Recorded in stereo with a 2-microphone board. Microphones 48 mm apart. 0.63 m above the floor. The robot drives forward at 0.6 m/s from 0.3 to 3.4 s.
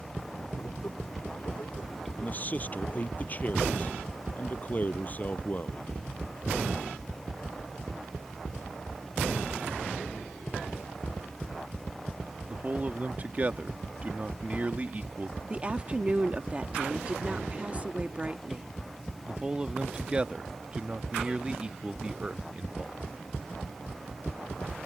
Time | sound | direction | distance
2.2 | a man speaking | 35° left (ahead or behind) | ?
12.5 | a man speaking | 35° right (ahead or behind) | ?
15.5 | a woman speaking | 25° right (ahead or behind) | ?
19.2 | a man speaking | 20° right (ahead or behind) | ?